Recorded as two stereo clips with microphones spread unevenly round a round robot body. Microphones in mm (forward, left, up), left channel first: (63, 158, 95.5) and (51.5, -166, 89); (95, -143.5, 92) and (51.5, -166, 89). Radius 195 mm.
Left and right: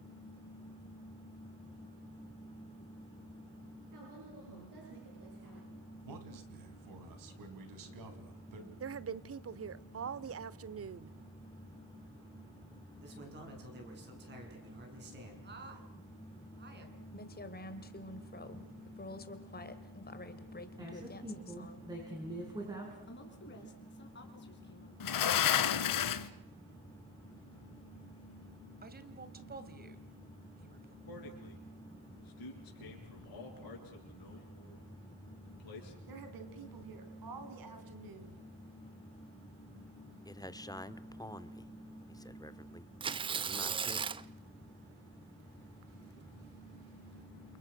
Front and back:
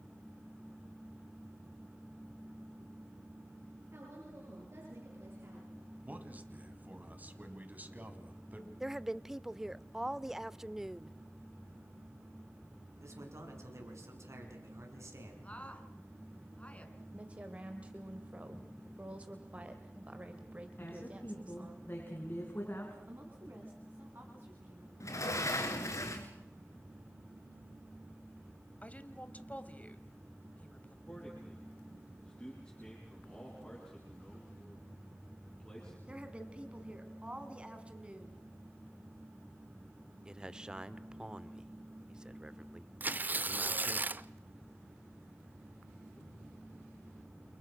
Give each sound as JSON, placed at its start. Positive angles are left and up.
{"t": 3.9, "sound": "a woman speaking", "azimuth_deg": -125, "distance_m": 8.0}
{"t": 6.0, "sound": "a man speaking", "azimuth_deg": -100, "distance_m": 4.5}
{"t": 8.8, "sound": "a woman speaking", "azimuth_deg": -75, "distance_m": 1.0}
{"t": 13.0, "sound": "a man speaking", "azimuth_deg": -150, "distance_m": 6.0}
{"t": 15.4, "sound": "a woman speaking", "azimuth_deg": -35, "distance_m": 6.0}
{"t": 17.1, "sound": "a woman speaking", "azimuth_deg": 145, "distance_m": 2.0}
{"t": 20.8, "sound": "a woman speaking", "azimuth_deg": -15, "distance_m": 5.5}
{"t": 23.1, "sound": "a woman speaking", "azimuth_deg": 145, "distance_m": 4.5}
{"t": 25.0, "sound": "a sliding door", "azimuth_deg": 60, "distance_m": 1.2}
{"t": 28.8, "sound": "a woman speaking", "azimuth_deg": -35, "distance_m": 2.5}
{"t": 31.1, "sound": "a man speaking", "azimuth_deg": 105, "distance_m": 7.5}
{"t": 36.1, "sound": "a woman speaking", "azimuth_deg": -85, "distance_m": 4.0}
{"t": 40.2, "sound": "a man speaking", "azimuth_deg": 160, "distance_m": 1.0}
{"t": 43.0, "sound": "tearing paper", "azimuth_deg": -155, "distance_m": 0.6}